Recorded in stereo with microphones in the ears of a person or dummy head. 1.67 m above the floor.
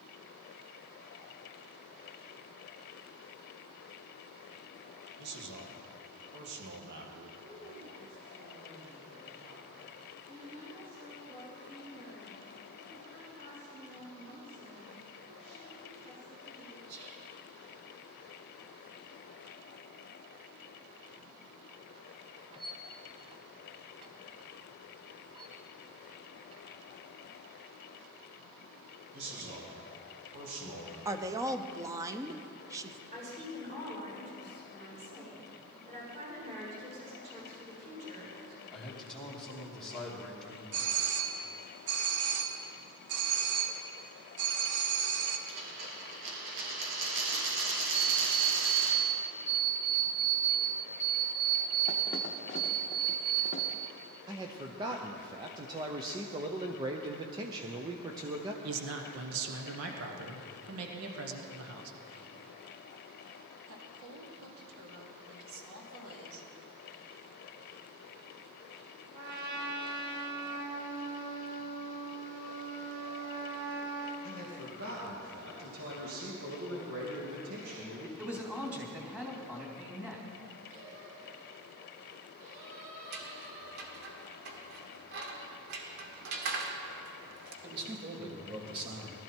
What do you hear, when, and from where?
5.2 s a man speaking: 55° right (ahead or behind), 2 m
7.4 s a woman speaking: 70° right (ahead or behind), 4 m
10.3 s a woman speaking: 50° right (ahead or behind), 4.5 m
16.9 s whispering: 80° right, 4.5 m
22.5 s a squeak: 30° right (ahead or behind), 0.9 m
29.1 s a man speaking: 80° right, 6.5 m
31.1 s a woman speaking: 15° right (ahead or behind), 0.7 m
33.1 s a woman speaking: 35° right (ahead or behind), 6.5 m
38.7 s a man speaking: 5° left (ahead or behind), 2.5 m
40.7 s a doorbell: 65° right (ahead or behind), 1.4 m
45.5 s a dropped coin: 65° right (ahead or behind), 5.5 m
47.9 s an alarm clock: 20° left (ahead or behind), 0.8 m
54.3 s a man speaking: 25° right (ahead or behind), 0.8 m
58.6 s a man speaking: 80° right, 1.4 m
63.7 s a woman speaking: 80° right, 3.5 m
69.1 s a trumpet: 50° right (ahead or behind), 4.5 m
74.2 s a man speaking: 85° right, 2.5 m
78.2 s a man speaking: 5° right (ahead or behind), 2.5 m
80.7 s singing: 80° right, 5.5 m
83.1 s scissors: 60° right (ahead or behind), 2 m
87.6 s a man speaking: 30° right (ahead or behind), 3 m